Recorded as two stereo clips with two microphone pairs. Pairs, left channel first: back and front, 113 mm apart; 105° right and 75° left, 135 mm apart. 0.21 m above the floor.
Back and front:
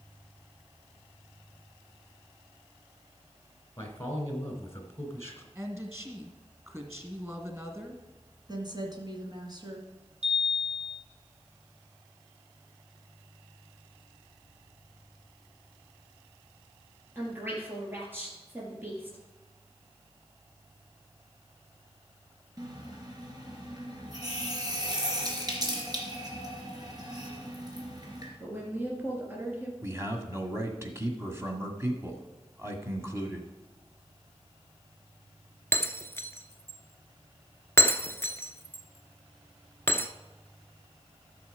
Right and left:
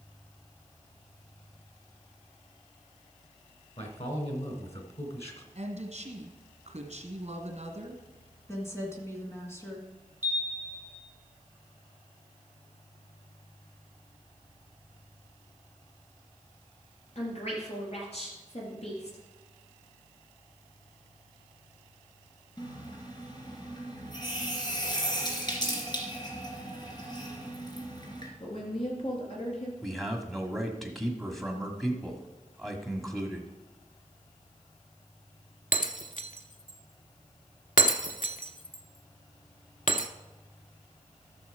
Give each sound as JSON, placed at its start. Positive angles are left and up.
{"t": 3.8, "sound": "a man speaking", "azimuth_deg": -125, "distance_m": 2.5}
{"t": 5.5, "sound": "a woman speaking", "azimuth_deg": 60, "distance_m": 1.9}
{"t": 8.5, "sound": "a woman speaking", "azimuth_deg": -40, "distance_m": 1.9}
{"t": 10.2, "sound": "a chime", "azimuth_deg": -5, "distance_m": 3.5}
{"t": 17.1, "sound": "a woman speaking", "azimuth_deg": -75, "distance_m": 4.0}
{"t": 22.6, "sound": "a running tap", "azimuth_deg": -50, "distance_m": 2.5}
{"t": 28.4, "sound": "a woman speaking", "azimuth_deg": -70, "distance_m": 3.5}
{"t": 29.8, "sound": "a man speaking", "azimuth_deg": -20, "distance_m": 1.5}
{"t": 35.7, "sound": "breaking glass", "azimuth_deg": -115, "distance_m": 0.7}